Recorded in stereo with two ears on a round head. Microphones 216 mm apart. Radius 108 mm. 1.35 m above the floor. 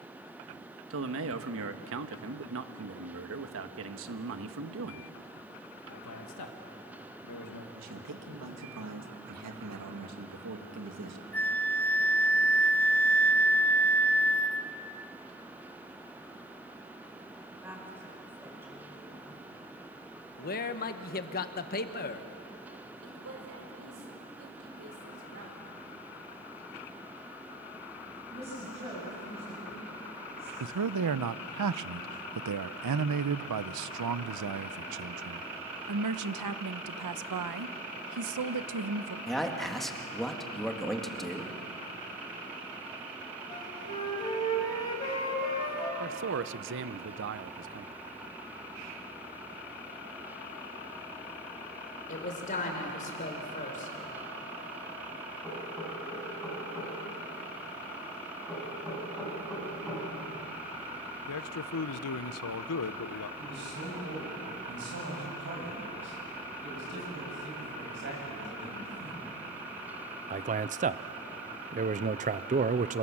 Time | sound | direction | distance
0.9 | a man speaking | 60° right (ahead or behind) | 1.3 m
5.9 | a man speaking | 80° left | 2.0 m
7.8 | a man speaking | 75° right (ahead or behind) | 2.5 m
11.3 | a flute | 5° left (ahead or behind) | 0.7 m
17.6 | a woman speaking | 10° right (ahead or behind) | 6 m
20.4 | a man speaking | 40° left (ahead or behind) | 1.3 m
23.0 | a woman speaking | 65° right (ahead or behind) | 5.5 m
28.3 | a woman speaking | 25° right (ahead or behind) | 6.5 m
30.6 | a man speaking | 85° right | 0.6 m
35.9 | a woman speaking | 85° right | 1.0 m
39.3 | a man speaking | centre (ahead or behind) | 1.9 m
43.5 | a flute | 20° left (ahead or behind) | 5.5 m
46.0 | a man speaking | 50° right (ahead or behind) | 0.7 m
52.1 | a woman speaking | 35° left (ahead or behind) | 4.5 m
55.4 | knocking | centre (ahead or behind) | 9.5 m
61.3 | a man speaking | 65° left (ahead or behind) | 0.7 m
63.4 | a man speaking | 50° right (ahead or behind) | 6.5 m
70.3 | a man speaking | 30° right (ahead or behind) | 0.6 m